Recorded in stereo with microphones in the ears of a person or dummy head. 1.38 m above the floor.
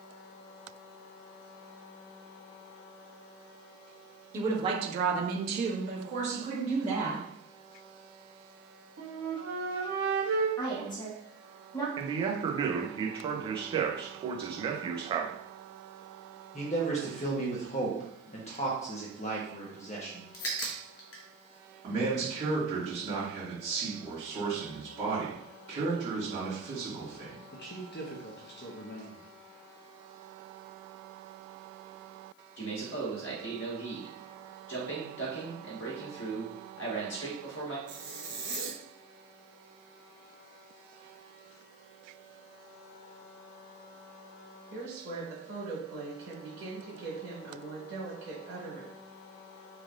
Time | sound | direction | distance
4.3 | a woman speaking | 20° right (ahead or behind) | 0.7 m
9.0 | a flute | 60° right (ahead or behind) | 1.1 m
10.6 | a woman speaking | 30° left (ahead or behind) | 1.0 m
12.0 | a man speaking | 20° right (ahead or behind) | 0.5 m
16.5 | a man speaking | 40° left (ahead or behind) | 0.6 m
20.3 | a crack | 70° left (ahead or behind) | 0.7 m
21.8 | a man speaking | 25° right (ahead or behind) | 1.7 m
27.5 | a man speaking | 55° left (ahead or behind) | 0.6 m
32.6 | a man speaking | 65° left (ahead or behind) | 1.0 m
37.9 | a zipper | 60° right (ahead or behind) | 0.7 m
44.7 | a woman speaking | 80° right | 1.5 m